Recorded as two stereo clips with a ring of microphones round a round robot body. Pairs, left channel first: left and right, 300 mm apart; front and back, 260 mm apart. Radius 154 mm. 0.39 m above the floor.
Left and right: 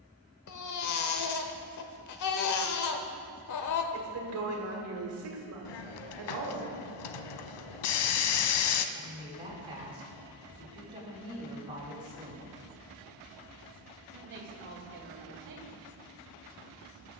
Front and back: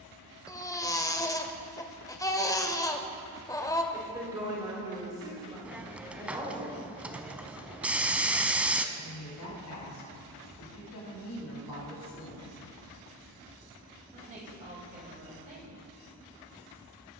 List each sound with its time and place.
0.5 s a baby crying: 75° left, 0.9 m
3.9 s a woman speaking: 105° right, 1.7 m
5.7 s a hiss: 95° left, 0.7 m
8.9 s a woman speaking: 15° right, 3.5 m
14.1 s a woman speaking: 125° right, 1.7 m